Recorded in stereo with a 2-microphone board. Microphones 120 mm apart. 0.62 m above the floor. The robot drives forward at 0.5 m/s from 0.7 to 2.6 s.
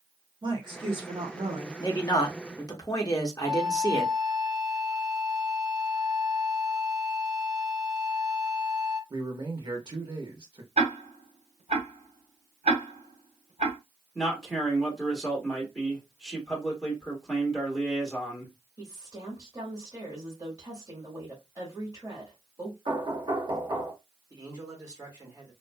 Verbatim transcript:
My excuse for not going. Maybe not, but the point is, I didn't see it. We remained here two days to... Not caring what the result might be, she publicly proclaimed our liaison. We stamped down the stairs as though testing the weight of every tread. Oh. The Angel of Destruction had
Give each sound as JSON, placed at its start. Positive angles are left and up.
{"t": 0.4, "sound": "a woman speaking", "side_deg": -40, "distance_m": 1.1}
{"t": 1.8, "sound": "a man speaking", "side_deg": 30, "distance_m": 0.7}
{"t": 3.5, "sound": "a flute", "side_deg": -50, "distance_m": 0.7}
{"t": 9.1, "sound": "a man speaking", "side_deg": -40, "distance_m": 0.7}
{"t": 10.8, "sound": "ticking", "side_deg": -65, "distance_m": 1.1}
{"t": 14.2, "sound": "a man speaking", "side_deg": 5, "distance_m": 1.3}
{"t": 18.8, "sound": "a woman speaking", "side_deg": -30, "distance_m": 1.3}
{"t": 22.9, "sound": "knocking", "side_deg": -40, "distance_m": 0.7}
{"t": 24.3, "sound": "a man speaking", "side_deg": -30, "distance_m": 1.2}